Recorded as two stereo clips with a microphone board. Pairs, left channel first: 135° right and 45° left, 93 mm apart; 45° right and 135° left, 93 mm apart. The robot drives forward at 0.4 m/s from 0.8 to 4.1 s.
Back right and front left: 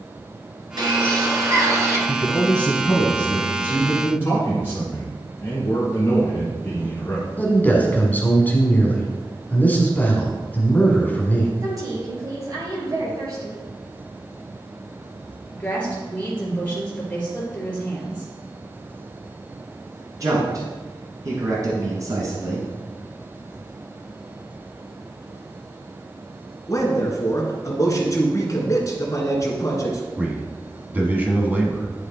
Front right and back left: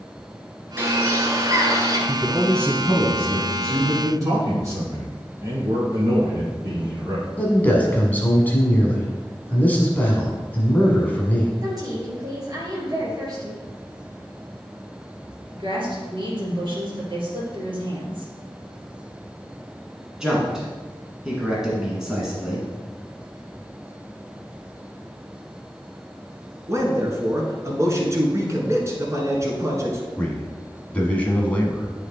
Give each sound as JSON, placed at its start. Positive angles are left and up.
{"t": 0.8, "sound": "a bird", "azimuth_deg": 75, "distance_m": 1.3}
{"t": 2.1, "sound": "a man speaking", "azimuth_deg": 150, "distance_m": 1.1}
{"t": 7.4, "sound": "a man speaking", "azimuth_deg": -90, "distance_m": 1.3}
{"t": 11.6, "sound": "a woman speaking", "azimuth_deg": 90, "distance_m": 2.5}
{"t": 15.5, "sound": "a woman speaking", "azimuth_deg": 155, "distance_m": 3.0}
{"t": 20.2, "sound": "a man speaking", "azimuth_deg": 55, "distance_m": 1.4}
{"t": 26.7, "sound": "a man speaking", "azimuth_deg": -175, "distance_m": 1.6}
{"t": 30.2, "sound": "a man speaking", "azimuth_deg": 10, "distance_m": 1.2}